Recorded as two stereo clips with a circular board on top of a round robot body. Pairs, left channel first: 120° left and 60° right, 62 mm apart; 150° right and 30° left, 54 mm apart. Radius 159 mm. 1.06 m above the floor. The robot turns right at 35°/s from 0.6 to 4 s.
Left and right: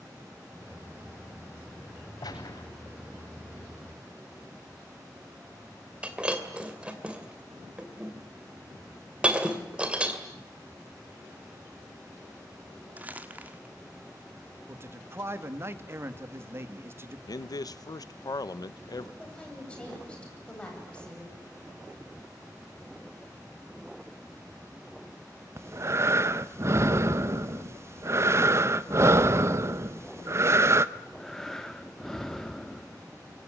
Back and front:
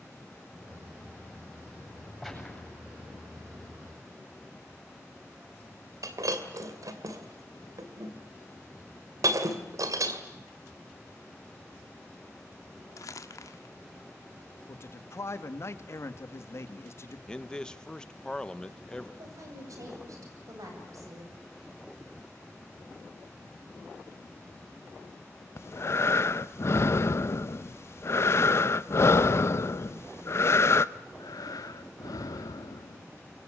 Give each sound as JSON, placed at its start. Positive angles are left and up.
{"t": 2.2, "sound": "a gunshot", "azimuth_deg": 120, "distance_m": 8.5}
{"t": 6.0, "sound": "breaking glass", "azimuth_deg": 15, "distance_m": 2.5}
{"t": 13.0, "sound": "crumpling", "azimuth_deg": -125, "distance_m": 1.4}
{"t": 14.7, "sound": "a man speaking", "azimuth_deg": -110, "distance_m": 1.7}
{"t": 17.3, "sound": "a man speaking", "azimuth_deg": 135, "distance_m": 1.1}
{"t": 19.2, "sound": "a woman speaking", "azimuth_deg": 45, "distance_m": 8.5}
{"t": 25.6, "sound": "breathing", "azimuth_deg": -110, "distance_m": 0.6}
{"t": 30.9, "sound": "breathing", "azimuth_deg": -155, "distance_m": 0.9}